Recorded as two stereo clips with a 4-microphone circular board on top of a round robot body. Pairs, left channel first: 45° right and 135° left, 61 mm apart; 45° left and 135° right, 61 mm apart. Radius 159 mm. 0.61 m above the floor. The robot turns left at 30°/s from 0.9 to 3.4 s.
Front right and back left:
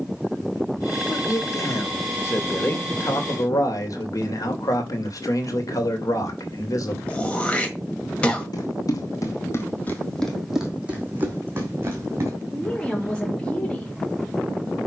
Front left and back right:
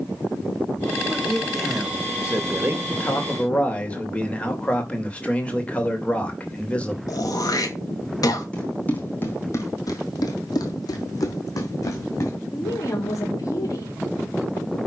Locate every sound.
1.1 s a man speaking: 30° right, 1.2 m; by 2.8 s 85° right, 1.2 m
2.9 s a man speaking: 10° right, 2.5 m; by 7.0 s 25° right, 2.5 m
7.1 s throat clearing: 25° left, 1.6 m
8.5 s running footsteps: 30° right, 2 m; by 12.4 s 90° left, 3 m
12.5 s a woman speaking: 35° left, 2.5 m